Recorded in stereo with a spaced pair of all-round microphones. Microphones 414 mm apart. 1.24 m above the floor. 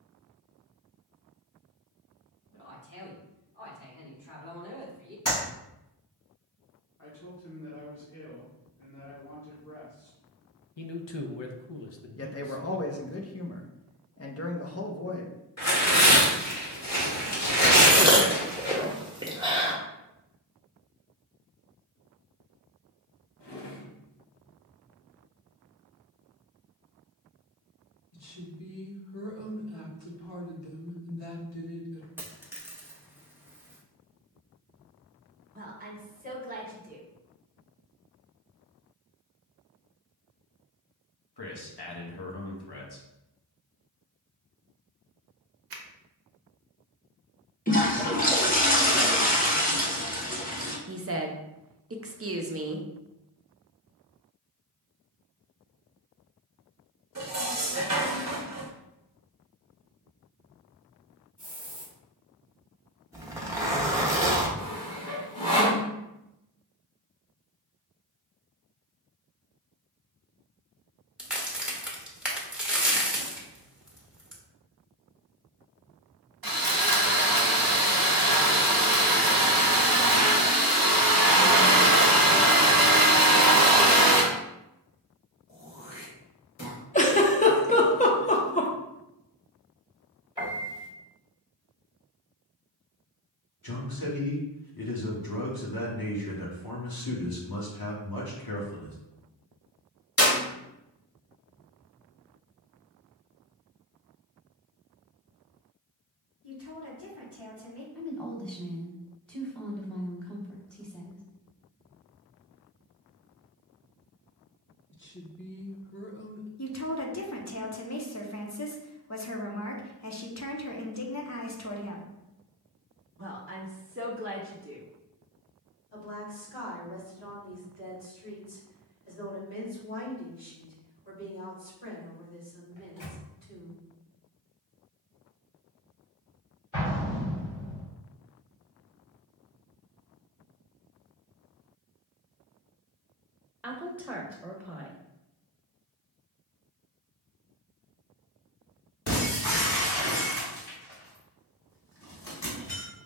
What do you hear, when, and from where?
2.5 s a man speaking: 40° left (ahead or behind), 1.7 m; by 5.2 s 80° left, 2.5 m
5.2 s a clap: 45° left (ahead or behind), 2 m
7.0 s a man speaking: 45° left (ahead or behind), 1.1 m
10.8 s a man speaking: 80° left, 0.6 m
12.2 s a man speaking: 35° left (ahead or behind), 0.5 m
15.6 s tearing paper: 35° left (ahead or behind), 1.3 m
17.8 s a gasp: 10° right (ahead or behind), 0.8 m
23.4 s a drawer: 70° left (ahead or behind), 0.7 m
28.1 s a woman speaking: 70° left (ahead or behind), 1.2 m
32.2 s a dropped coin: 5° right (ahead or behind), 0.5 m
35.5 s a woman speaking: 20° right (ahead or behind), 1.1 m
41.4 s a man speaking: 65° left (ahead or behind), 0.8 m
45.7 s a finger snap: 30° right (ahead or behind), 0.7 m
47.7 s a toilet flushing: 20° left (ahead or behind), 0.7 m
50.9 s a woman speaking: 35° right (ahead or behind), 0.5 m
57.1 s dishes clattering: 40° right (ahead or behind), 0.7 m
61.4 s a hiss: 70° left (ahead or behind), 1.7 m
63.1 s a zipper: 5° right (ahead or behind), 0.8 m
64.6 s sawing: 80° left, 2 m
71.2 s a crack: centre (ahead or behind), 0.9 m
76.4 s sawing: 50° right (ahead or behind), 0.8 m
85.5 s throat clearing: 75° left (ahead or behind), 1.3 m
87.0 s a giggle: 20° left (ahead or behind), 0.5 m
90.4 s a piano: 10° right (ahead or behind), 1.0 m
93.6 s a man speaking: 55° left (ahead or behind), 1.2 m
100.2 s a clap: 55° left (ahead or behind), 2 m
106.4 s a woman speaking: 65° left (ahead or behind), 1.8 m
108.0 s a woman speaking: centre (ahead or behind), 1.0 m
114.9 s a woman speaking: 25° left (ahead or behind), 0.6 m
116.6 s a woman speaking: 40° left (ahead or behind), 0.7 m
123.2 s a woman speaking: 30° right (ahead or behind), 0.5 m
125.9 s a woman speaking: 75° left (ahead or behind), 2 m
132.8 s a microwave: 75° left (ahead or behind), 1.1 m
136.7 s an explosion: 75° left (ahead or behind), 2 m
143.6 s a woman speaking: 5° right (ahead or behind), 0.9 m
149.1 s breaking glass: 60° left (ahead or behind), 1.9 m